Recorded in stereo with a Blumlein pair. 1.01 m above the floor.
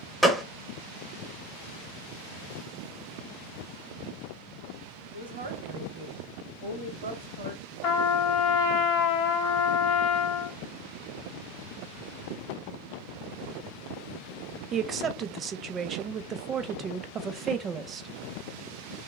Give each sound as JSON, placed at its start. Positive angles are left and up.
{"t": 0.2, "sound": "a gunshot", "azimuth_deg": 0, "distance_m": 0.6}
{"t": 5.1, "sound": "a woman speaking", "azimuth_deg": -70, "distance_m": 0.9}
{"t": 7.8, "sound": "a trumpet", "azimuth_deg": 40, "distance_m": 0.9}
{"t": 14.7, "sound": "a woman speaking", "azimuth_deg": -25, "distance_m": 0.6}